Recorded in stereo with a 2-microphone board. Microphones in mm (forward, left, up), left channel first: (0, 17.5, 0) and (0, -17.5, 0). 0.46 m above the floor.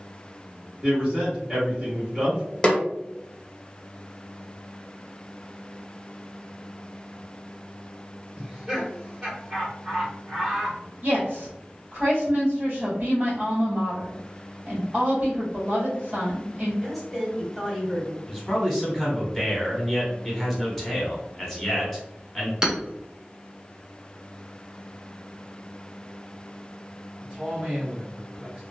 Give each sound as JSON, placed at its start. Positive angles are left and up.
{"t": 0.8, "sound": "a man speaking", "side_deg": -20, "distance_m": 1.3}
{"t": 2.6, "sound": "a snare drum", "side_deg": 20, "distance_m": 0.7}
{"t": 8.3, "sound": "laughter", "side_deg": -15, "distance_m": 1.7}
{"t": 11.0, "sound": "a woman speaking", "side_deg": -35, "distance_m": 1.4}
{"t": 16.8, "sound": "a woman speaking", "side_deg": -5, "distance_m": 2.0}
{"t": 18.3, "sound": "a man speaking", "side_deg": 10, "distance_m": 1.0}
{"t": 22.6, "sound": "hammering", "side_deg": -20, "distance_m": 0.6}
{"t": 27.2, "sound": "a man speaking", "side_deg": -20, "distance_m": 1.3}